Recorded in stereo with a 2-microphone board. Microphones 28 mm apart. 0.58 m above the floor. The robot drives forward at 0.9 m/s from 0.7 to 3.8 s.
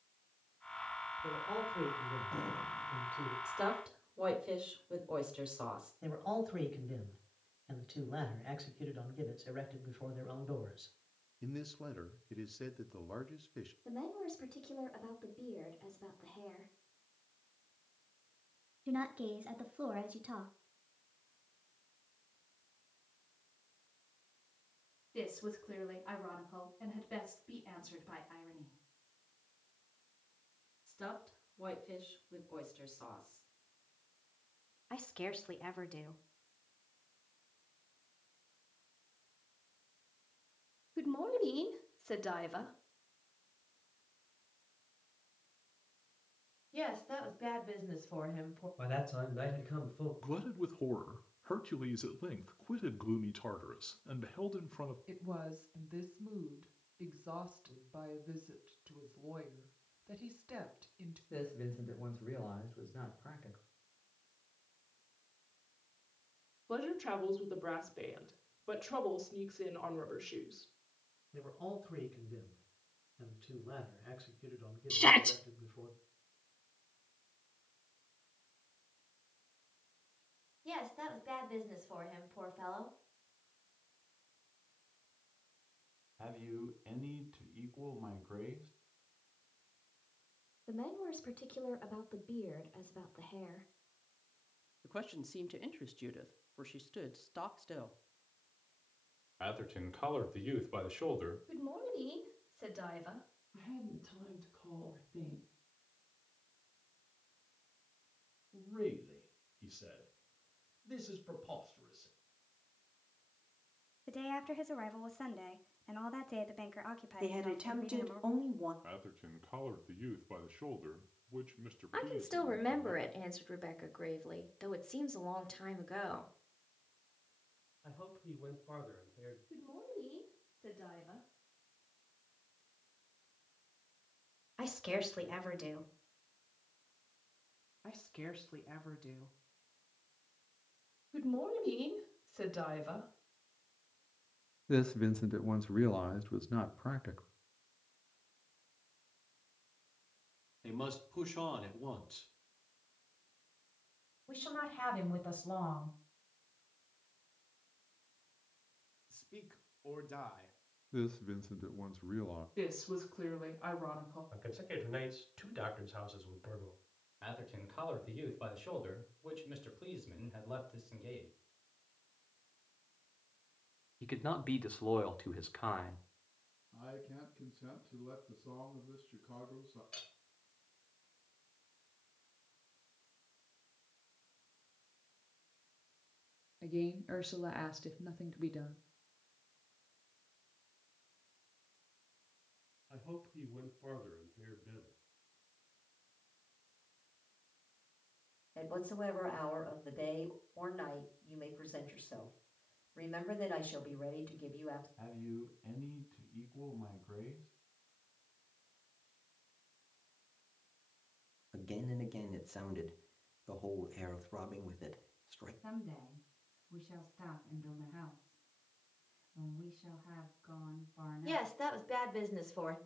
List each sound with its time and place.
1.2 s a man speaking: 60° left (ahead or behind), 2.5 m; by 3.4 s 50° left (ahead or behind), 3 m
3.5 s a woman speaking: 25° right (ahead or behind), 2 m
6.0 s a man speaking: 10° right (ahead or behind), 3 m
11.4 s a man speaking: 5° left (ahead or behind), 0.7 m
13.8 s a woman speaking: 20° left (ahead or behind), 2.0 m
18.9 s a woman speaking: 55° right (ahead or behind), 1.0 m
25.1 s a woman speaking: 25° left (ahead or behind), 4.5 m
30.9 s a woman speaking: 25° left (ahead or behind), 5 m
34.9 s a woman speaking: 40° left (ahead or behind), 1.0 m
41.0 s a woman speaking: 15° left (ahead or behind), 1.1 m
46.7 s a woman speaking: 30° left (ahead or behind), 2.5 m
48.8 s a man speaking: 25° left (ahead or behind), 2.5 m
50.2 s a man speaking: 25° left (ahead or behind), 0.7 m
55.1 s a woman speaking: 60° right (ahead or behind), 1.4 m
61.3 s a man speaking: 55° left (ahead or behind), 2 m
66.7 s a woman speaking: 5° left (ahead or behind), 1.6 m
71.3 s a man speaking: 20° left (ahead or behind), 6 m
74.9 s a shout: 45° left (ahead or behind), 0.9 m
80.7 s a woman speaking: 30° right (ahead or behind), 2.5 m
86.2 s a man speaking: 40° right (ahead or behind), 1.8 m
90.7 s a woman speaking: 60° left (ahead or behind), 1.3 m
94.8 s a woman speaking: 5° left (ahead or behind), 0.6 m
99.4 s a man speaking: 20° right (ahead or behind), 1.4 m
101.5 s a woman speaking: 5° right (ahead or behind), 3 m
103.5 s a woman speaking: 20° left (ahead or behind), 6.5 m
108.5 s a man speaking: 5° right (ahead or behind), 2.5 m
114.1 s a woman speaking: 10° left (ahead or behind), 1.0 m
117.2 s a woman speaking: 35° right (ahead or behind), 1.3 m
118.8 s a man speaking: 35° right (ahead or behind), 0.7 m
121.9 s a woman speaking: 20° left (ahead or behind), 1.4 m
127.8 s a man speaking: 30° left (ahead or behind), 2 m
129.5 s a woman speaking: 40° left (ahead or behind), 1.9 m
134.6 s a woman speaking: 15° right (ahead or behind), 2.0 m
137.8 s a woman speaking: 25° left (ahead or behind), 0.9 m
141.1 s a woman speaking: 5° right (ahead or behind), 2.5 m
144.7 s a man speaking: 30° left (ahead or behind), 0.6 m
150.6 s a man speaking: 20° left (ahead or behind), 1.5 m
154.3 s a woman speaking: 60° left (ahead or behind), 3 m
159.1 s a man speaking: 45° left (ahead or behind), 1.3 m
160.9 s a man speaking: 25° left (ahead or behind), 0.6 m
162.6 s a woman speaking: 10° left (ahead or behind), 2.5 m
164.3 s a man speaking: 15° right (ahead or behind), 3 m
167.2 s a man speaking: 15° right (ahead or behind), 2 m
174.0 s a man speaking: 50° left (ahead or behind), 1.0 m
176.7 s a man speaking: 15° right (ahead or behind), 5.5 m
179.9 s a clink: 30° left (ahead or behind), 1.5 m
186.6 s a woman speaking: 5° left (ahead or behind), 0.7 m
192.9 s a man speaking: 20° right (ahead or behind), 4 m
198.6 s a woman speaking: 65° left (ahead or behind), 2.5 m
205.0 s a man speaking: 40° left (ahead or behind), 4 m
211.5 s a man speaking: 5° right (ahead or behind), 1.1 m
215.6 s a woman speaking: 15° left (ahead or behind), 5 m
221.2 s a woman speaking: 10° left (ahead or behind), 2 m